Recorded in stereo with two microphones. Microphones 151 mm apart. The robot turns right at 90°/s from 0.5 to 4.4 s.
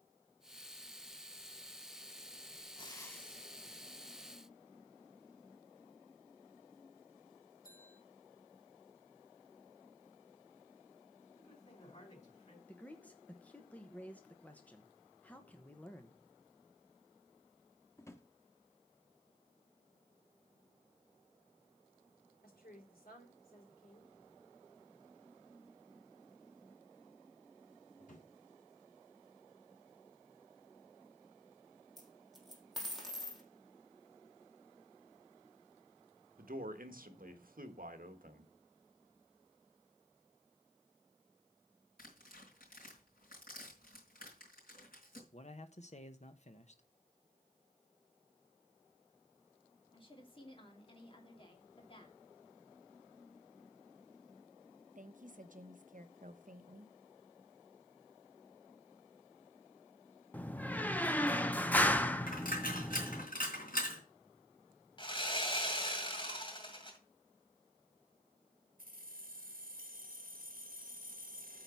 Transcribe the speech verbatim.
The Greeks acutely raised the question, how can we learn? As true as the sun, says the king. The door instantly flew wide open. What I have to say is not finished. I should have seen it on any other day, but that. Thank you, said Jimmy Scarecrow faintly.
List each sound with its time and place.
2.8 s frying: 130° left, 1.5 m; by 3.9 s 135° right, 1.5 m
7.6 s a bell: 75° left (ahead or behind), 3.5 m
11.4 s a man speaking: 45° left (ahead or behind), 4 m
12.7 s a man speaking: 10° left (ahead or behind), 1.0 m
18.0 s a drawer: 20° left (ahead or behind), 0.8 m
22.4 s a woman speaking: 85° left, 3.5 m
28.0 s a drawer: 60° left (ahead or behind), 2.5 m
32.0 s a dropped coin: centre (ahead or behind), 3 m
36.4 s a man speaking: 70° right (ahead or behind), 1.3 m
42.0 s tearing paper: 75° left (ahead or behind), 4 m
45.3 s a man speaking: 50° left (ahead or behind), 0.9 m
49.9 s a woman speaking: 35° left (ahead or behind), 2 m
55.0 s a woman speaking: 60° right (ahead or behind), 0.9 m
60.3 s a door slam: 10° left (ahead or behind), 0.5 m
62.3 s a dropped coin: 75° left (ahead or behind), 3 m
65.0 s sawing: 35° left (ahead or behind), 2 m
68.8 s keys jangling: 75° right (ahead or behind), 1.2 m